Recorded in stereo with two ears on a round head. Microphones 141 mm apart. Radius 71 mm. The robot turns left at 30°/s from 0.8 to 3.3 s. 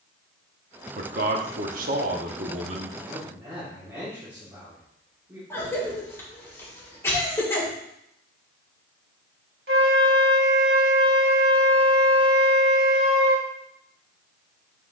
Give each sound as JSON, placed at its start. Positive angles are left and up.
{"t": 1.0, "sound": "a man speaking", "azimuth_deg": -75, "distance_m": 1.0}
{"t": 3.0, "sound": "a man speaking", "side_deg": -25, "distance_m": 2.0}
{"t": 5.5, "sound": "a cough", "side_deg": 15, "distance_m": 3.0}
{"t": 9.7, "sound": "a flute", "side_deg": -75, "distance_m": 1.5}